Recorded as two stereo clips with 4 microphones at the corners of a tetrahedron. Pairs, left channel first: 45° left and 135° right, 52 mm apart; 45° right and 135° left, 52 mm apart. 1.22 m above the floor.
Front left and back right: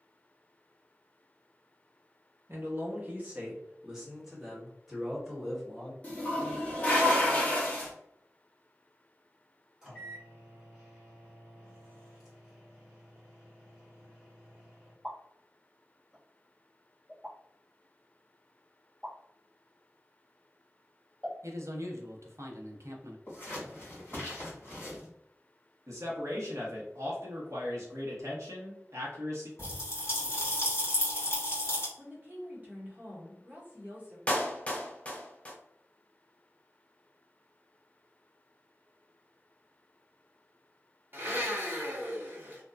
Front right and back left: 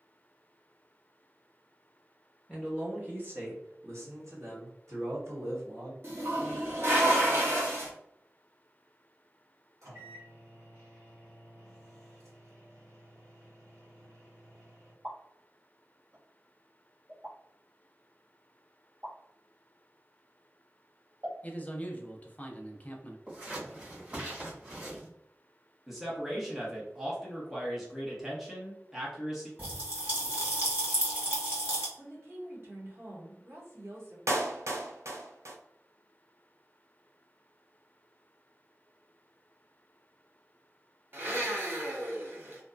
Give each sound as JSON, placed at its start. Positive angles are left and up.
{"t": 2.5, "sound": "a man speaking", "azimuth_deg": -160, "distance_m": 0.7}
{"t": 6.0, "sound": "a toilet flushing", "azimuth_deg": 105, "distance_m": 0.8}
{"t": 9.8, "sound": "a microwave", "azimuth_deg": 145, "distance_m": 1.1}
{"t": 15.0, "sound": "a pop", "azimuth_deg": 130, "distance_m": 1.1}
{"t": 21.4, "sound": "a man speaking", "azimuth_deg": -110, "distance_m": 0.5}
{"t": 23.3, "sound": "scissors", "azimuth_deg": 85, "distance_m": 1.4}
{"t": 25.9, "sound": "a man speaking", "azimuth_deg": -140, "distance_m": 1.0}
{"t": 29.6, "sound": "a pop", "azimuth_deg": 80, "distance_m": 1.7}
{"t": 32.0, "sound": "a woman speaking", "azimuth_deg": 170, "distance_m": 1.0}
{"t": 34.3, "sound": "a clap", "azimuth_deg": 110, "distance_m": 0.5}
{"t": 41.1, "sound": "a blender", "azimuth_deg": 175, "distance_m": 0.8}